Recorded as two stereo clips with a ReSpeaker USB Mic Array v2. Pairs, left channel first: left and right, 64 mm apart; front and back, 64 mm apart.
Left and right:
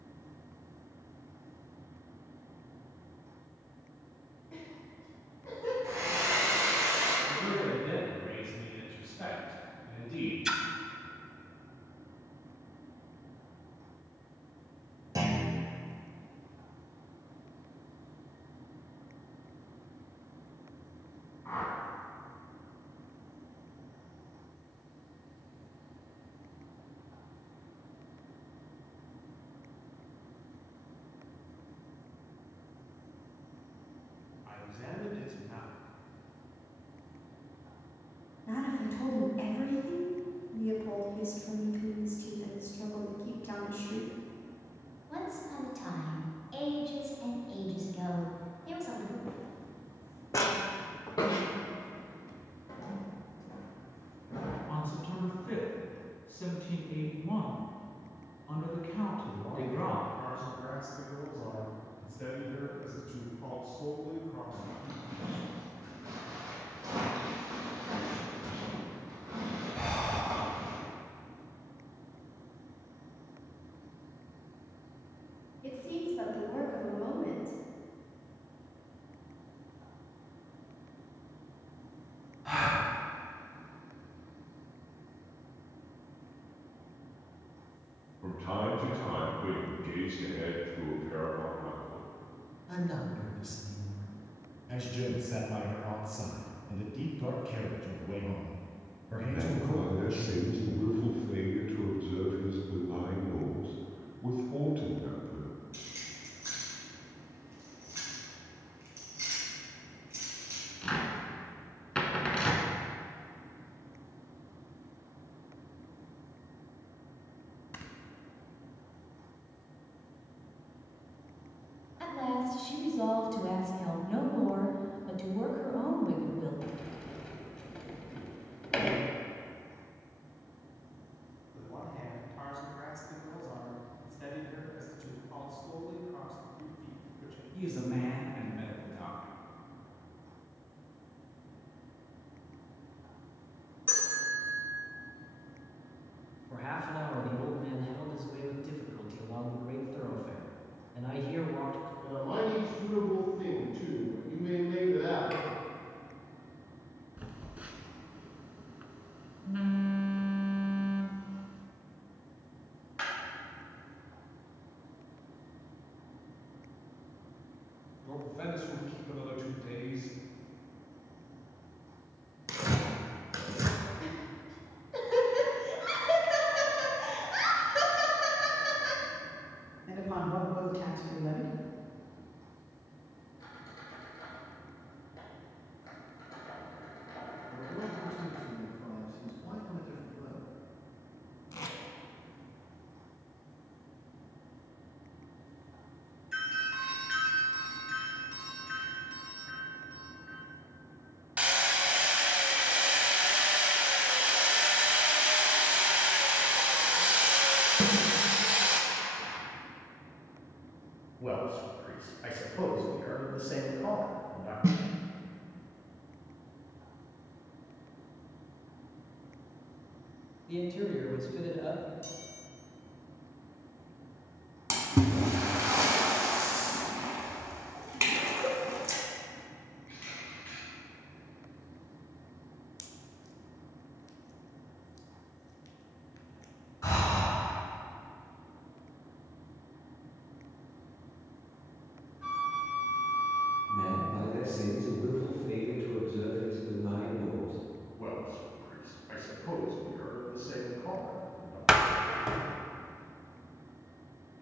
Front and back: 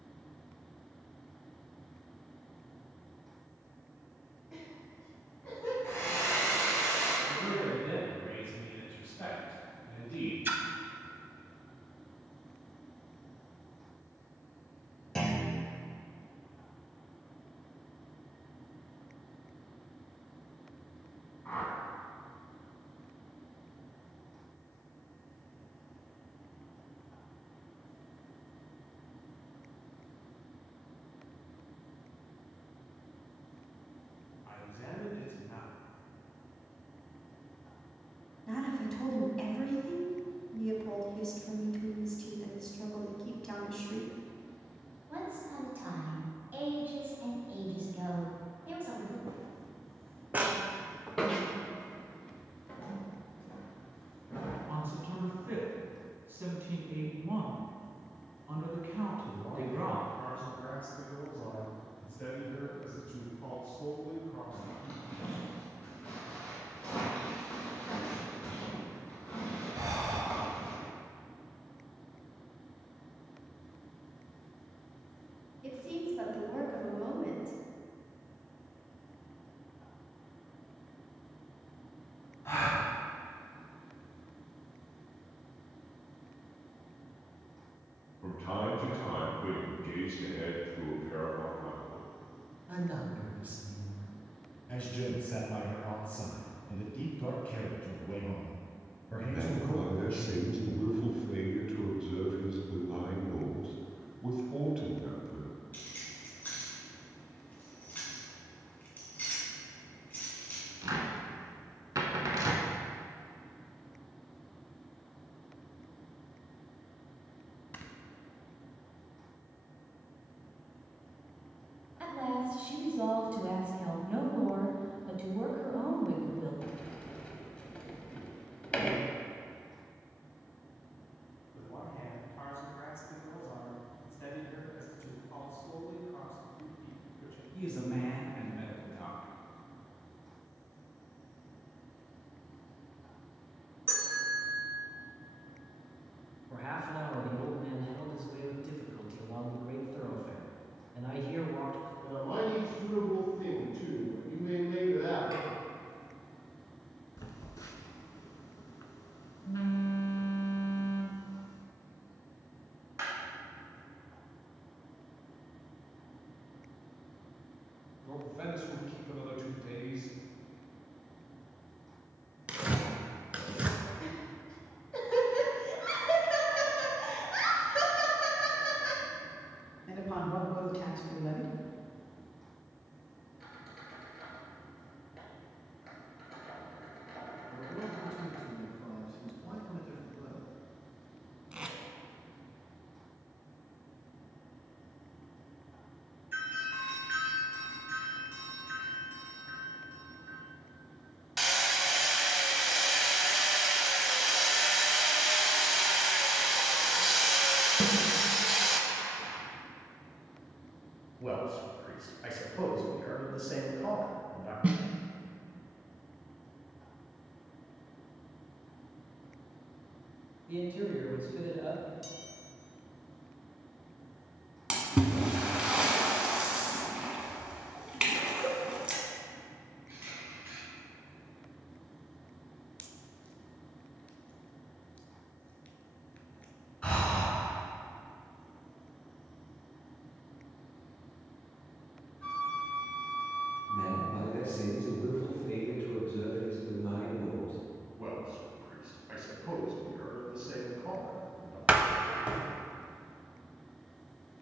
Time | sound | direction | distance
4.5 | laughter | 110° left | 1.1 m
5.8 | a hair dryer | 50° right | 1.7 m
7.3 | a man speaking | 30° left | 1.7 m
10.4 | a splash | 160° right | 0.5 m
15.2 | a clunk | 80° right | 1.4 m
21.4 | a whoosh | 60° left | 1.0 m
34.5 | a man speaking | 25° right | 1.2 m
38.5 | a woman speaking | 75° left | 1.2 m
45.1 | a woman speaking | 175° right | 1.6 m
49.3 | footsteps | straight behind | 0.7 m
54.7 | a man speaking | 135° left | 1.4 m
59.2 | a man speaking | 40° left | 1.7 m
64.5 | a zipper | 65° right | 2.0 m
69.8 | breathing | 170° left | 1.0 m
75.6 | a woman speaking | 110° left | 1.4 m
82.5 | a gasp | 5° right | 1.1 m
88.2 | a man speaking | 50° right | 1.7 m
92.7 | a man speaking | 175° left | 1.2 m
94.7 | a man speaking | 20° right | 1.1 m
99.2 | a man speaking | 115° right | 1.1 m
105.7 | keys jangling | 55° right | 1.6 m
110.8 | a cupboard door | 165° left | 0.8 m
117.7 | snoring | 50° left | 0.5 m
122.0 | a woman speaking | 170° left | 1.0 m
126.6 | a sliding door | 35° left | 0.7 m
131.5 | a man speaking | 5° left | 1.7 m
137.5 | a man speaking | 35° left | 1.0 m
143.9 | a bell | 140° right | 2 m
146.5 | a man speaking | 140° right | 1.1 m
152.0 | a man speaking | 10° left | 2 m
155.3 | a snare drum | 175° left | 1.7 m
157.2 | a phone buzzing | 25° right | 0.5 m
163.0 | a clap | 160° left | 1.8 m
168.1 | a man speaking | 130° left | 1.3 m
172.5 | tearing paper | 110° right | 0.7 m
174.0 | laughter | 25° right | 1.3 m
179.9 | a man speaking | 60° right | 1.4 m
183.4 | a squeak | 95° left | 1.7 m
187.5 | a man speaking | 100° left | 2 m
191.5 | tape being pulled | 105° left | 0.5 m
196.3 | a doorbell | 155° right | 1.5 m
201.4 | hammering | 95° right | 0.6 m
207.8 | a snare drum | 10° right | 1.1 m
211.2 | a man speaking | 75° left | 1.5 m
214.6 | a snare drum | 115° right | 0.5 m
220.5 | a man speaking | 165° left | 1.0 m
222.0 | a chime | 90° left | 1.5 m
224.7 | a splash | 110° right | 1.0 m
229.9 | a camera shutter | 140° left | 1.8 m
232.8 | a pop | 70° left | 0.5 m
236.8 | breathing | 70° left | 1.5 m
242.2 | a flute | 35° right | 1.4 m
243.7 | a man speaking | 55° right | 2 m
247.9 | a man speaking | 115° left | 1.6 m
251.7 | a door slam | 150° right | 0.7 m